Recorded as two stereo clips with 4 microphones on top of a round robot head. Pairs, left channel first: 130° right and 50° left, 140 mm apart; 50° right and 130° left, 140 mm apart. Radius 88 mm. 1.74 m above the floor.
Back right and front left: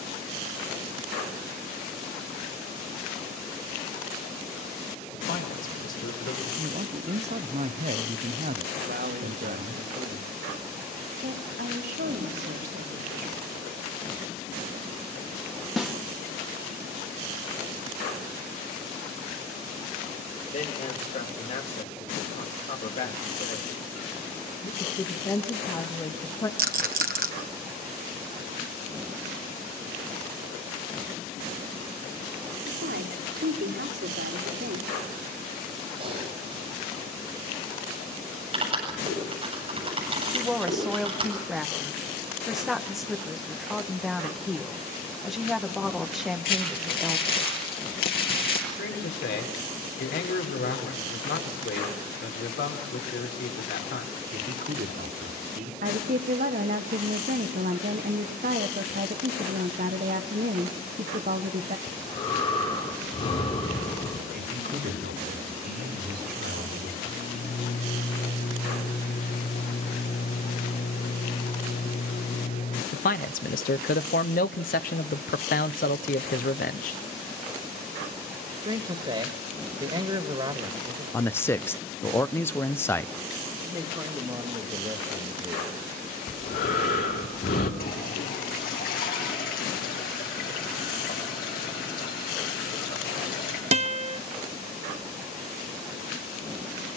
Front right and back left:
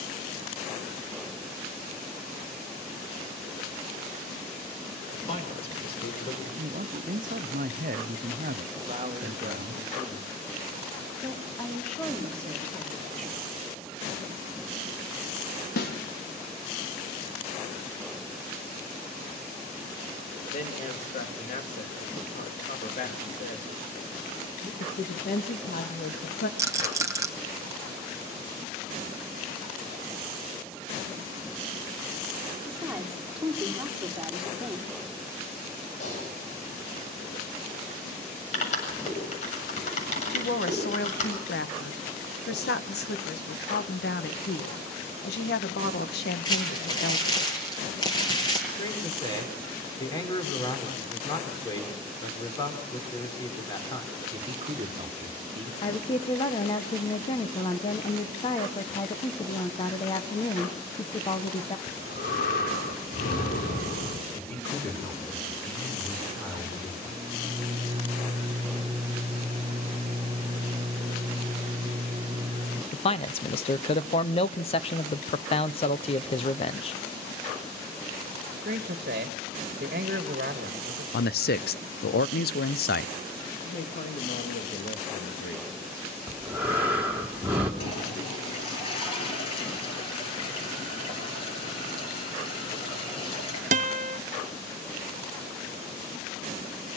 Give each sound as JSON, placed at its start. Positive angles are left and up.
{"t": 5.1, "sound": "a man speaking", "azimuth_deg": -100, "distance_m": 6.5}
{"t": 6.5, "sound": "a man speaking", "azimuth_deg": 95, "distance_m": 0.6}
{"t": 8.8, "sound": "a man speaking", "azimuth_deg": 75, "distance_m": 2.5}
{"t": 11.2, "sound": "a woman speaking", "azimuth_deg": 35, "distance_m": 4.5}
{"t": 15.8, "sound": "a snare drum", "azimuth_deg": -40, "distance_m": 3.0}
{"t": 20.5, "sound": "a man speaking", "azimuth_deg": -85, "distance_m": 3.5}
{"t": 24.8, "sound": "a woman speaking", "azimuth_deg": -60, "distance_m": 2.5}
{"t": 26.6, "sound": "a rattle", "azimuth_deg": 65, "distance_m": 1.1}
{"t": 32.7, "sound": "a woman speaking", "azimuth_deg": 45, "distance_m": 5.0}
{"t": 36.0, "sound": "typing on a keyboard", "azimuth_deg": -5, "distance_m": 8.0}
{"t": 40.3, "sound": "a woman speaking", "azimuth_deg": -40, "distance_m": 1.5}
{"t": 46.5, "sound": "crumpling", "azimuth_deg": -110, "distance_m": 7.5}
{"t": 48.8, "sound": "a man speaking", "azimuth_deg": -110, "distance_m": 5.5}
{"t": 54.3, "sound": "a man speaking", "azimuth_deg": 70, "distance_m": 2.0}
{"t": 55.8, "sound": "a woman speaking", "azimuth_deg": 10, "distance_m": 1.3}
{"t": 61.9, "sound": "breathing", "azimuth_deg": -70, "distance_m": 5.0}
{"t": 64.3, "sound": "a man speaking", "azimuth_deg": 30, "distance_m": 6.5}
{"t": 67.0, "sound": "a microwave", "azimuth_deg": -175, "distance_m": 0.7}
{"t": 72.9, "sound": "a man speaking", "azimuth_deg": -100, "distance_m": 0.7}
{"t": 78.6, "sound": "a man speaking", "azimuth_deg": 105, "distance_m": 1.7}
{"t": 81.1, "sound": "a man speaking", "azimuth_deg": -55, "distance_m": 0.6}
{"t": 83.7, "sound": "a man speaking", "azimuth_deg": -20, "distance_m": 2.5}
{"t": 86.3, "sound": "breathing", "azimuth_deg": -150, "distance_m": 3.5}
{"t": 87.8, "sound": "a toilet flushing", "azimuth_deg": -100, "distance_m": 7.5}
{"t": 93.7, "sound": "a guitar", "azimuth_deg": 90, "distance_m": 0.6}